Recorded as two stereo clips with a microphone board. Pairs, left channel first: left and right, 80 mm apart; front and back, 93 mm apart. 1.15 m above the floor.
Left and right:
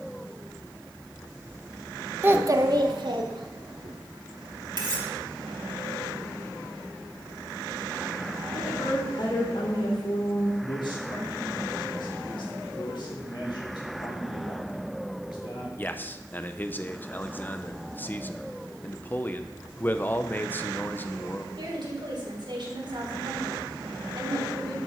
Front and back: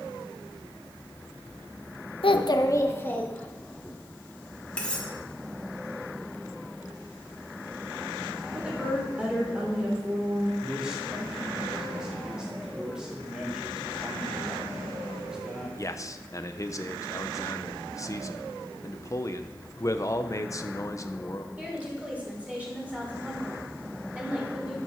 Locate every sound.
2.2 s a child speaking: 20° right, 0.8 m; by 3.9 s 80° right, 3 m
4.8 s cutlery clinking: 80° right, 1.8 m
8.5 s a woman speaking: 105° left, 4.5 m
10.6 s a man speaking: 95° left, 4 m
15.8 s a man speaking: 35° left, 0.8 m
21.6 s a woman speaking: 105° right, 4.5 m